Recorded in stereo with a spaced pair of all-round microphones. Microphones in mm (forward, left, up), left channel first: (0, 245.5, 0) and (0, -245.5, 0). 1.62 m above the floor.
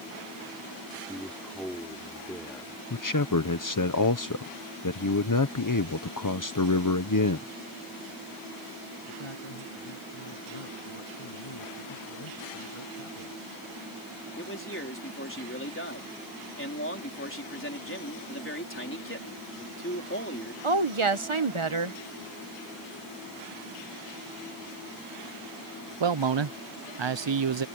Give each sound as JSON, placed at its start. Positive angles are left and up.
{"t": 1.1, "sound": "a man speaking", "side_deg": 5}
{"t": 2.9, "sound": "a man speaking", "side_deg": 40}
{"t": 9.1, "sound": "a man speaking", "side_deg": 85}
{"t": 14.4, "sound": "a man speaking", "side_deg": 25}
{"t": 20.6, "sound": "a woman speaking", "side_deg": -80}
{"t": 26.0, "sound": "a man speaking", "side_deg": -65}